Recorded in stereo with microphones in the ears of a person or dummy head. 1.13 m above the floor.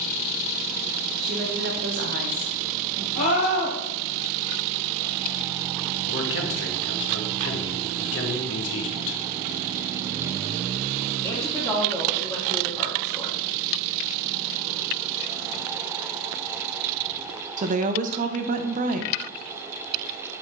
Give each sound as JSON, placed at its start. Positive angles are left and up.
{"t": 1.2, "sound": "a woman speaking", "side_deg": -40, "distance_m": 0.9}
{"t": 3.1, "sound": "a scream", "side_deg": 75, "distance_m": 3.0}
{"t": 6.1, "sound": "a man speaking", "side_deg": 60, "distance_m": 1.2}
{"t": 11.2, "sound": "a woman speaking", "side_deg": 15, "distance_m": 2.5}
{"t": 17.6, "sound": "a woman speaking", "side_deg": -30, "distance_m": 0.6}